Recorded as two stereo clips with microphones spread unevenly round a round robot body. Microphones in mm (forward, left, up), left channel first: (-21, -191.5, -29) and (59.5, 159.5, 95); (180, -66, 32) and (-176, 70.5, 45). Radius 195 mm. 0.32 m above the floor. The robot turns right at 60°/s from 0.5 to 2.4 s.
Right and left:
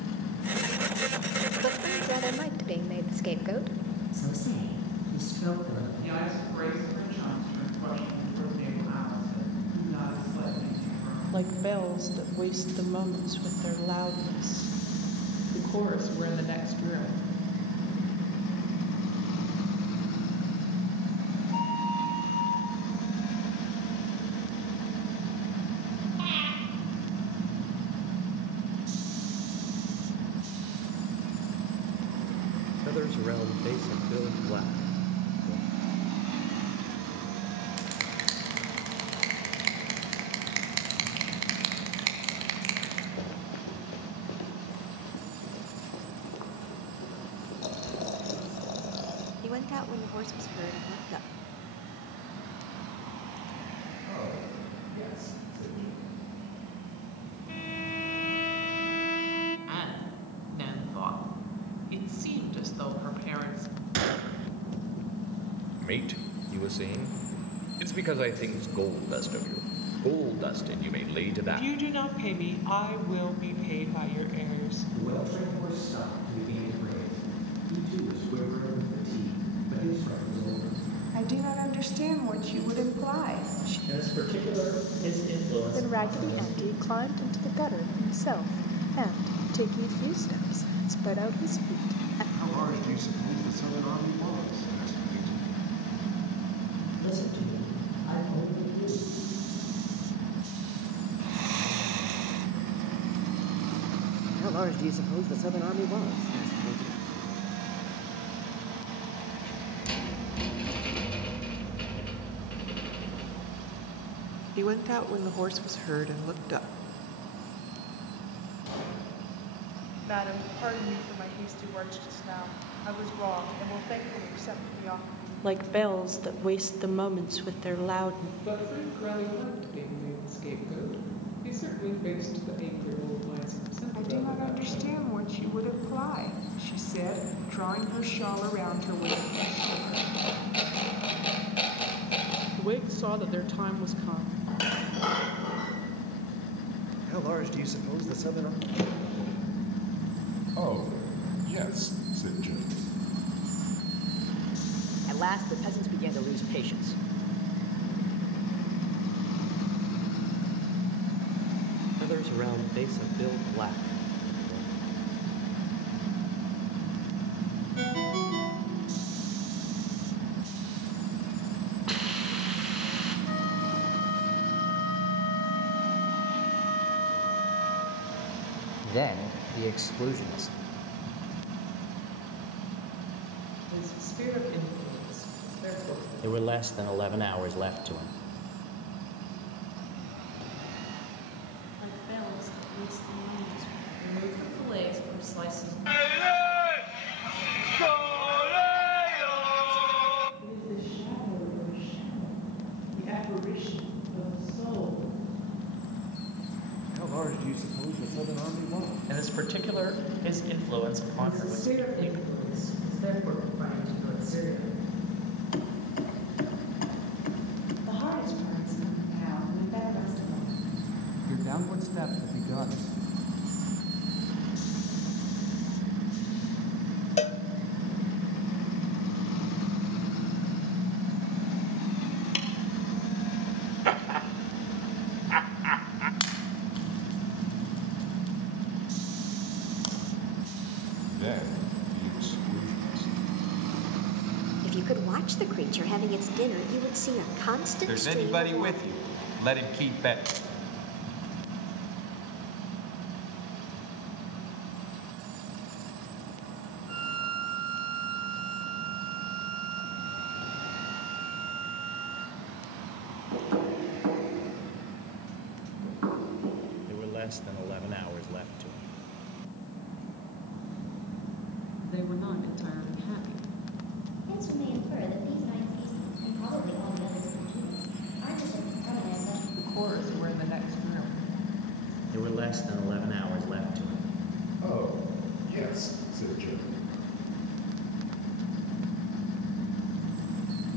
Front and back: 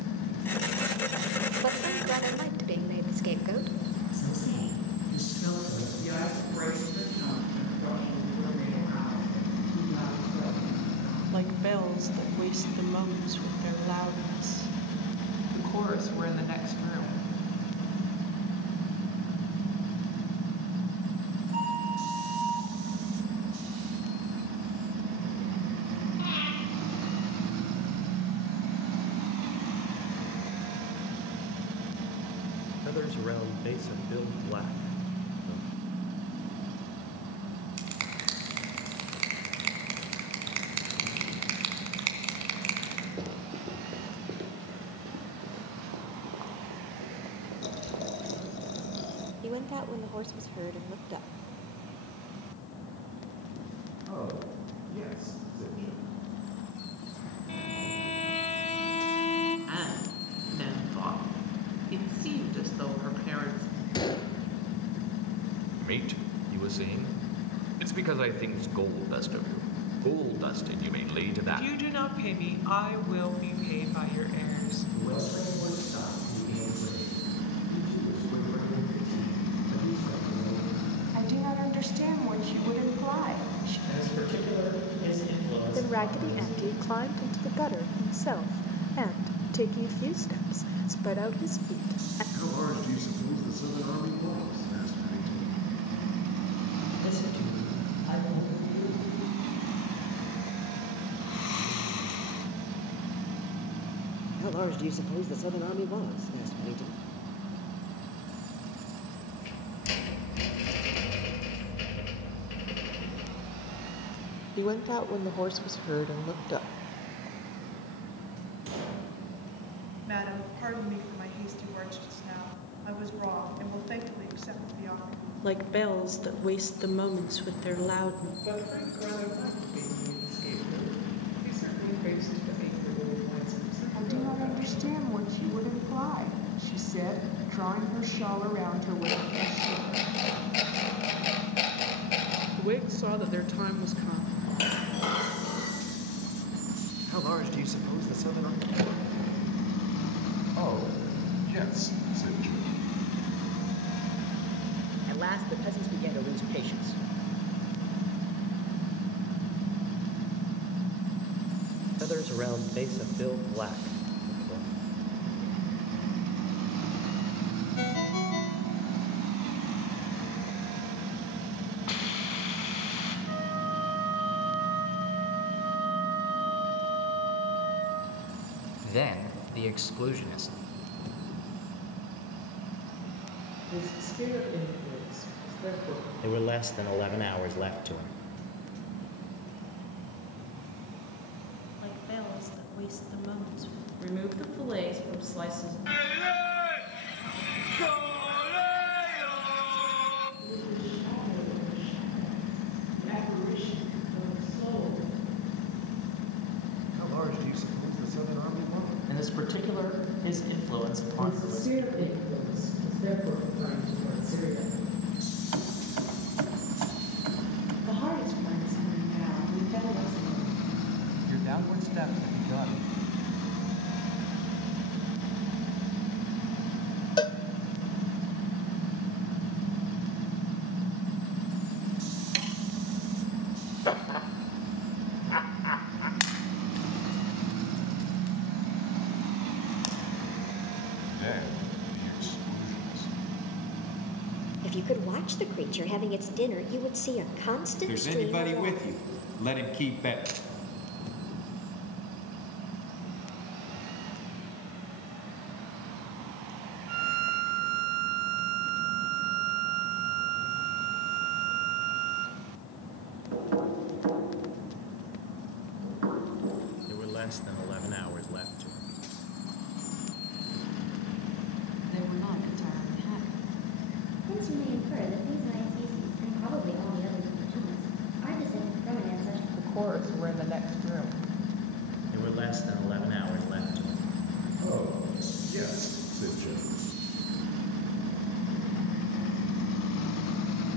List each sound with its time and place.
1.6 s a woman speaking: 135° left, 1.4 m; by 3.8 s 175° right, 1.4 m
4.1 s a woman speaking: 55° right, 4.5 m
6.0 s a woman speaking: 45° left, 5.5 m
11.3 s a woman speaking: 170° left, 1.6 m
15.5 s a woman speaking: 35° right, 3.5 m
21.5 s a flute: 130° right, 4 m
26.2 s breathing: 45° left, 6 m
32.9 s a man speaking: 5° left, 1.4 m
37.8 s a finger snap: 110° left, 3.5 m
43.2 s running footsteps: 120° right, 3 m; by 48.4 s 165° right, 5 m
47.6 s boiling: 85° right, 0.9 m
49.4 s a woman speaking: 105° left, 0.9 m
54.1 s a man speaking: 70° left, 4 m
57.5 s a violin: 85° right, 1.2 m
59.7 s a woman speaking: 70° left, 3.5 m
64.0 s a gunshot: 60° left, 0.9 m
65.8 s a man speaking: 155° left, 1.7 m
71.5 s a woman speaking: 55° right, 1.9 m
75.0 s a man speaking: 10° left, 5 m
81.1 s a woman speaking: 130° left, 3.5 m
83.9 s a man speaking: 5° left, 9.5 m
85.8 s a woman speaking: 95° right, 0.9 m
92.3 s a man speaking: 40° left, 4 m
97.0 s a man speaking: 60° right, 9.5 m
101.2 s snoring: 35° left, 0.8 m
104.4 s a man speaking: 55° right, 0.9 m
109.2 s a rattle: 15° right, 1.2 m
114.6 s a woman speaking: 35° left, 1.2 m
118.7 s a gunshot: 140° right, 4.5 m
120.1 s a woman speaking: 95° left, 2.5 m
125.4 s a woman speaking: 45° right, 1.4 m
128.4 s a woman speaking: 30° right, 8 m
133.9 s a woman speaking: 120° right, 2.5 m
139.0 s an alarm clock: 25° right, 3 m
142.6 s a woman speaking: straight behind, 1.1 m
144.5 s dishes clattering: 70° right, 6.5 m
147.1 s a man speaking: 150° left, 1.7 m
148.6 s a drawer: 175° right, 4 m
150.6 s a man speaking: 5° right, 2.5 m
155.1 s a man speaking: 110° left, 1.3 m
162.0 s a man speaking: 70° left, 1.4 m
167.8 s a ringtone: 15° left, 2 m
171.9 s a hiss: 20° right, 4 m
173.3 s a flute: 140° right, 8 m
178.8 s a man speaking: 45° right, 1.4 m
183.7 s a woman speaking: 80° left, 7.5 m
186.2 s a man speaking: 25° right, 1.4 m
191.8 s a woman speaking: 75° right, 2 m
194.0 s a woman speaking: 70° left, 5.5 m
195.9 s singing: 85° right, 0.6 m
200.4 s a woman speaking: 40° right, 5.5 m
206.9 s a man speaking: 170° right, 1.8 m
209.1 s a man speaking: 60° left, 3 m
211.2 s a woman speaking: 85° left, 6 m
215.5 s keys jangling: 160° right, 1.4 m
217.9 s a woman speaking: 110° right, 9.5 m
221.3 s a man speaking: 165° left, 2.5 m
227.2 s a cowbell: 90° right, 0.9 m
232.3 s a snare drum: 175° right, 2 m
233.8 s laughter: 50° left, 1.2 m
236.2 s a pop: 35° right, 3.5 m
241.1 s a man speaking: 10° right, 2.5 m
244.6 s a woman speaking: 25° left, 1.5 m
247.7 s a man speaking: 50° left, 2.5 m
250.2 s a dropped coin: 90° left, 1.3 m
256.9 s a violin: 155° left, 1.1 m
263.3 s knocking: 125° left, 5 m
266.9 s a man speaking: 5° right, 1.1 m
271.8 s a woman speaking: 55° right, 3.5 m
274.3 s a woman speaking: 105° right, 7.5 m
279.6 s a woman speaking: 115° right, 1.5 m
282.1 s a man speaking: 5° right, 4.5 m
284.6 s a man speaking: 145° right, 6.5 m